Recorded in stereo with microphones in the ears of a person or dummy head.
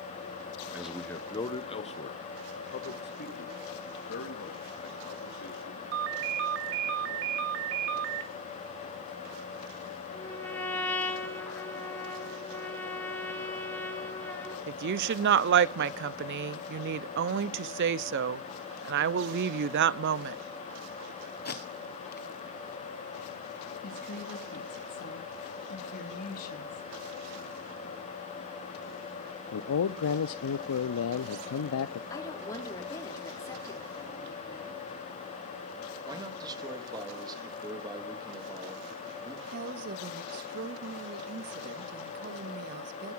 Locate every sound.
0.7 s a man speaking: 5° right (ahead or behind), 1.0 m; by 5.8 s 65° left (ahead or behind), 4.5 m
5.9 s a ringtone: 60° right (ahead or behind), 1.8 m
10.1 s a trumpet: 5° left (ahead or behind), 4.5 m
14.7 s a woman speaking: 50° right (ahead or behind), 0.8 m
21.4 s tape being pulled: 45° left (ahead or behind), 1.3 m
23.8 s a woman speaking: 45° left (ahead or behind), 2.5 m
29.5 s a man speaking: 75° left (ahead or behind), 0.7 m
32.1 s a woman speaking: 15° left (ahead or behind), 5 m
36.0 s a man speaking: 25° right (ahead or behind), 3 m
39.5 s a woman speaking: 40° right (ahead or behind), 1.7 m